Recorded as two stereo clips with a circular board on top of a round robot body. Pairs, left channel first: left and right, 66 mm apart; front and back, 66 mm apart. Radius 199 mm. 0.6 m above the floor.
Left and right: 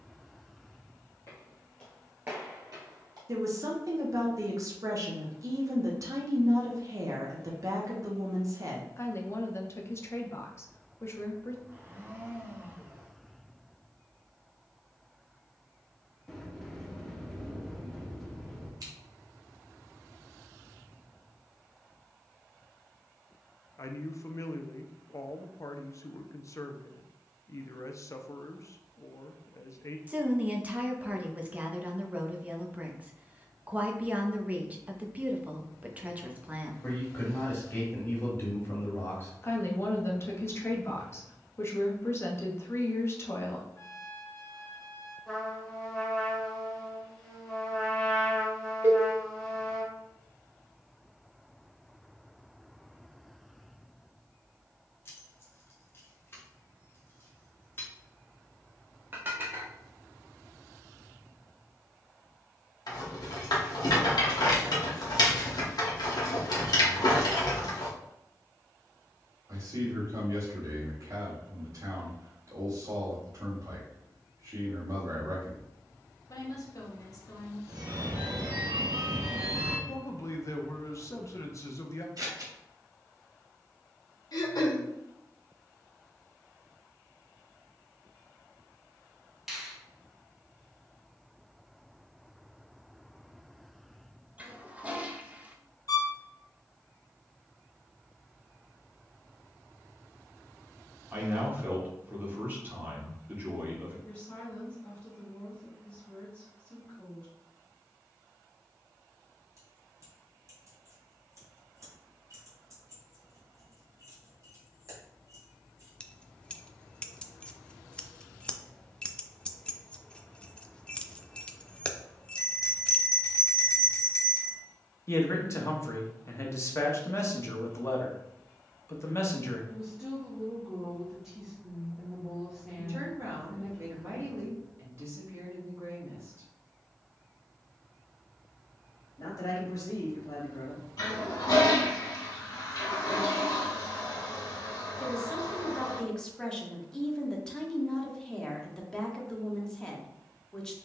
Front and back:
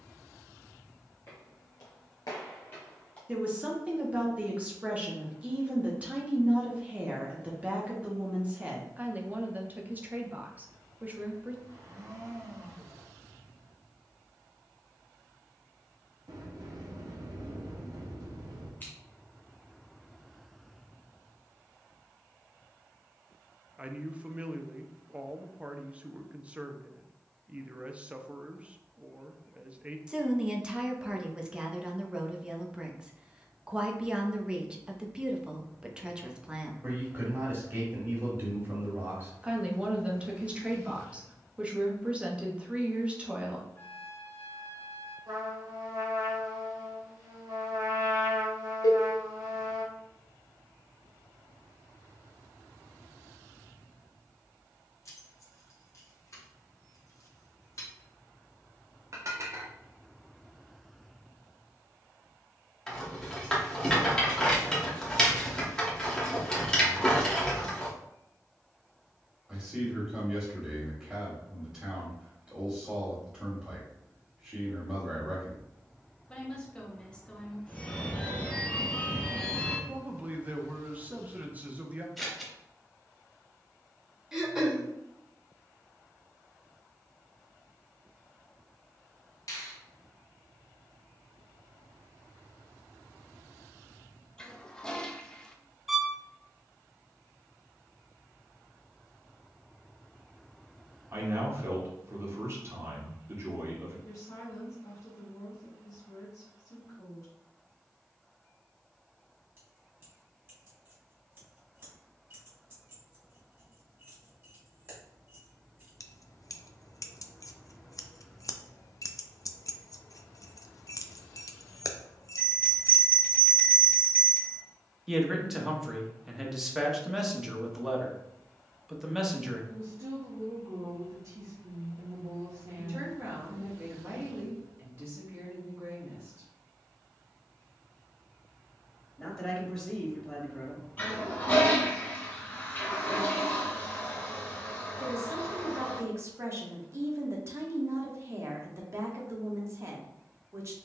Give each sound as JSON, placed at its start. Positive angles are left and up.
{"t": 1.3, "sound": "footsteps", "azimuth_deg": 45, "distance_m": 1.3}
{"t": 3.3, "sound": "a woman speaking", "azimuth_deg": -115, "distance_m": 1.2}
{"t": 9.0, "sound": "a woman speaking", "azimuth_deg": 125, "distance_m": 1.0}
{"t": 11.7, "sound": "a blender", "azimuth_deg": -150, "distance_m": 0.9}
{"t": 16.3, "sound": "a sliding door", "azimuth_deg": 175, "distance_m": 1.0}
{"t": 18.8, "sound": "scissors", "azimuth_deg": -60, "distance_m": 0.7}
{"t": 23.8, "sound": "a man speaking", "azimuth_deg": 115, "distance_m": 0.8}
{"t": 30.1, "sound": "a woman speaking", "azimuth_deg": -120, "distance_m": 1.0}
{"t": 36.8, "sound": "a man speaking", "azimuth_deg": 135, "distance_m": 1.9}
{"t": 39.4, "sound": "a woman speaking", "azimuth_deg": 115, "distance_m": 1.3}
{"t": 43.8, "sound": "a trumpet", "azimuth_deg": 55, "distance_m": 2.5}
{"t": 45.3, "sound": "a trumpet", "azimuth_deg": 175, "distance_m": 1.3}
{"t": 48.8, "sound": "a cowbell", "azimuth_deg": -30, "distance_m": 0.6}
{"t": 55.0, "sound": "keys jangling", "azimuth_deg": 35, "distance_m": 1.3}
{"t": 59.1, "sound": "dishes clattering", "azimuth_deg": -145, "distance_m": 1.2}
{"t": 62.9, "sound": "a rattle", "azimuth_deg": 75, "distance_m": 1.5}
{"t": 69.5, "sound": "a man speaking", "azimuth_deg": -115, "distance_m": 2.0}
{"t": 76.3, "sound": "a woman speaking", "azimuth_deg": 75, "distance_m": 1.8}
{"t": 77.7, "sound": "a phone ringing", "azimuth_deg": -75, "distance_m": 1.3}
{"t": 79.9, "sound": "a man speaking", "azimuth_deg": 120, "distance_m": 1.0}
{"t": 82.2, "sound": "scissors", "azimuth_deg": -90, "distance_m": 1.8}
{"t": 84.3, "sound": "throat clearing", "azimuth_deg": 95, "distance_m": 1.4}
{"t": 89.5, "sound": "a finger snap", "azimuth_deg": -5, "distance_m": 2.0}
{"t": 94.4, "sound": "a toilet flushing", "azimuth_deg": -65, "distance_m": 1.0}
{"t": 95.9, "sound": "a violin", "azimuth_deg": 95, "distance_m": 0.7}
{"t": 101.1, "sound": "a man speaking", "azimuth_deg": -145, "distance_m": 2.0}
{"t": 104.0, "sound": "a woman speaking", "azimuth_deg": 25, "distance_m": 1.7}
{"t": 109.6, "sound": "keys jangling", "azimuth_deg": -130, "distance_m": 2.0}
{"t": 116.0, "sound": "keys jangling", "azimuth_deg": 15, "distance_m": 0.6}
{"t": 122.4, "sound": "a bell", "azimuth_deg": 65, "distance_m": 1.3}
{"t": 125.1, "sound": "a man speaking", "azimuth_deg": 100, "distance_m": 1.4}
{"t": 129.7, "sound": "a woman speaking", "azimuth_deg": -170, "distance_m": 1.5}
{"t": 132.8, "sound": "a woman speaking", "azimuth_deg": -135, "distance_m": 2.5}
{"t": 139.2, "sound": "a man speaking", "azimuth_deg": 75, "distance_m": 2.0}
{"t": 141.0, "sound": "a toilet flushing", "azimuth_deg": 65, "distance_m": 2.5}
{"t": 145.0, "sound": "a woman speaking", "azimuth_deg": 165, "distance_m": 1.5}